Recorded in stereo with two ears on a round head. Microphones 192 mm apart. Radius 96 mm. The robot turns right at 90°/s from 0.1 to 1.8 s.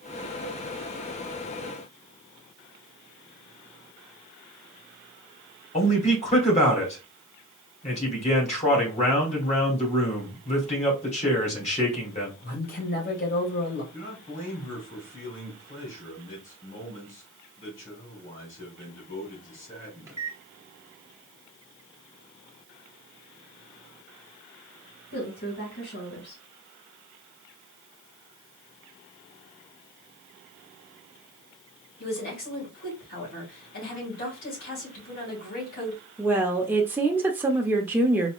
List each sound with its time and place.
5.7 s a man speaking: 30° left (ahead or behind), 2 m
12.4 s a man speaking: 45° left (ahead or behind), 1.9 m
13.9 s a man speaking: 35° left (ahead or behind), 3 m
20.1 s a microwave: 15° right (ahead or behind), 1.2 m
25.1 s a woman speaking: 50° left (ahead or behind), 2 m
32.0 s a woman speaking: 45° left (ahead or behind), 3 m
36.2 s a woman speaking: 10° right (ahead or behind), 0.7 m